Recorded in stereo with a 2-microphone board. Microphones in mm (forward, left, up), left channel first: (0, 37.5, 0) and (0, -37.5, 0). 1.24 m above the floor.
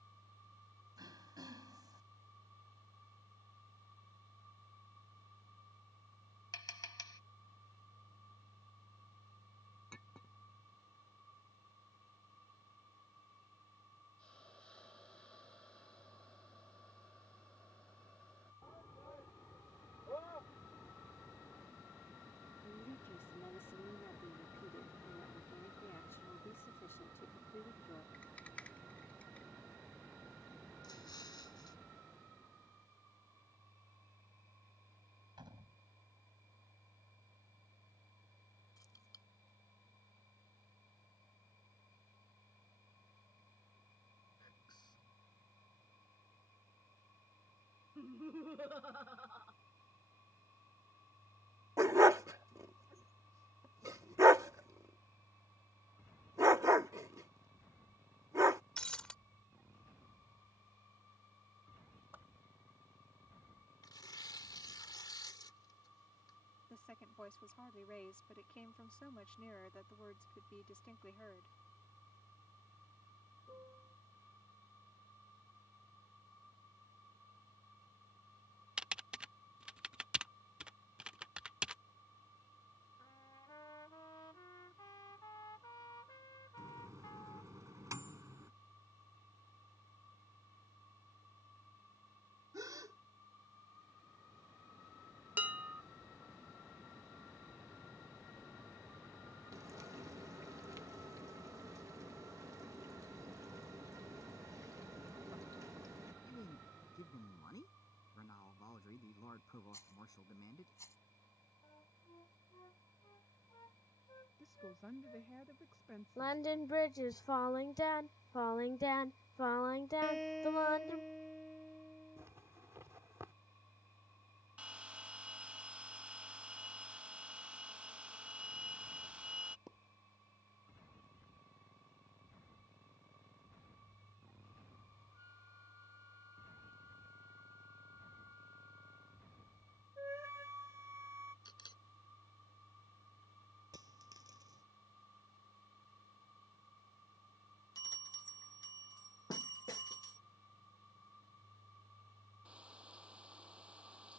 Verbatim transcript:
Immediate-use medicine need not be repeated, and an organic reaction will be sufficient to complete a cure. The second voice was hardly raised, but it came from so much nearer that the words could be distinctly heard. Give him money? Ranal Valdry, the Lord Provost Marshal, demanded. This goes under the head of expenses. London Bridge is falling down, falling down, falling down. The London...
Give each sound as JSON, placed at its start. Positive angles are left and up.
{"t": 1.0, "sound": "throat clearing", "side_deg": -55}
{"t": 6.5, "sound": "tapping", "side_deg": 60}
{"t": 9.9, "sound": "a clink", "side_deg": 10}
{"t": 14.2, "sound": "a hiss", "side_deg": 10}
{"t": 18.6, "sound": "a shout", "side_deg": 35}
{"t": 22.6, "sound": "a woman speaking", "side_deg": 30}
{"t": 28.1, "sound": "a rattle", "side_deg": 20}
{"t": 30.8, "sound": "an explosion", "side_deg": 65}
{"t": 35.4, "sound": "a door slam", "side_deg": -85}
{"t": 38.8, "sound": "keys jangling", "side_deg": 55}
{"t": 44.4, "sound": "whispering", "side_deg": 75}
{"t": 48.0, "sound": "laughter", "side_deg": -25}
{"t": 51.8, "sound": "a dog barking", "side_deg": -45}
{"t": 58.8, "sound": "breaking glass", "side_deg": 15}
{"t": 62.1, "sound": "a whoosh", "side_deg": -30}
{"t": 63.8, "sound": "tearing paper", "side_deg": 65}
{"t": 66.7, "sound": "a woman speaking", "side_deg": 15}
{"t": 73.5, "sound": "a piano", "side_deg": -70}
{"t": 78.8, "sound": "typing on a keyboard", "side_deg": -15}
{"t": 83.0, "sound": "a trumpet", "side_deg": 70}
{"t": 86.6, "sound": "a microwave", "side_deg": -45}
{"t": 92.5, "sound": "a gasp", "side_deg": -55}
{"t": 95.4, "sound": "dishes clattering", "side_deg": -25}
{"t": 99.5, "sound": "frying", "side_deg": -45}
{"t": 106.2, "sound": "a man speaking", "side_deg": 55}
{"t": 109.7, "sound": "a rattle", "side_deg": 40}
{"t": 111.6, "sound": "a flute", "side_deg": 75}
{"t": 114.4, "sound": "a woman speaking", "side_deg": -5}
{"t": 116.2, "sound": "singing", "side_deg": 55}
{"t": 120.0, "sound": "a guitar", "side_deg": 0}
{"t": 122.2, "sound": "a zipper", "side_deg": -40}
{"t": 124.6, "sound": "a bell", "side_deg": -15}
{"t": 129.7, "sound": "a pop", "side_deg": -10}
{"t": 135.1, "sound": "a flute", "side_deg": -45}
{"t": 140.0, "sound": "a flute", "side_deg": -40}
{"t": 141.4, "sound": "a camera shutter", "side_deg": 85}
{"t": 143.7, "sound": "a dropped coin", "side_deg": -60}
{"t": 147.8, "sound": "a bell", "side_deg": 60}
{"t": 152.4, "sound": "frying", "side_deg": -15}